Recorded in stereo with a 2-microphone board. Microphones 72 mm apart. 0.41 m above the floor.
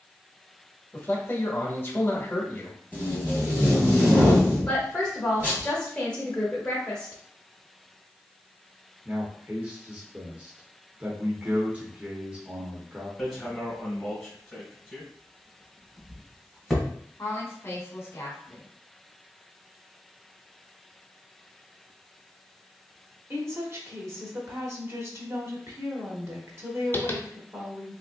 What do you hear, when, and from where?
0.9 s a man speaking: 20° left (ahead or behind), 1.2 m
2.9 s tape being pulled: 25° right (ahead or behind), 2 m
4.7 s a woman speaking: 15° left (ahead or behind), 1.1 m
9.1 s a man speaking: 15° right (ahead or behind), 0.8 m
13.2 s hammering: centre (ahead or behind), 1.5 m
17.2 s a woman speaking: 35° left (ahead or behind), 1.2 m
23.3 s a woman speaking: 35° right (ahead or behind), 1.1 m
26.9 s tapping: 35° left (ahead or behind), 0.6 m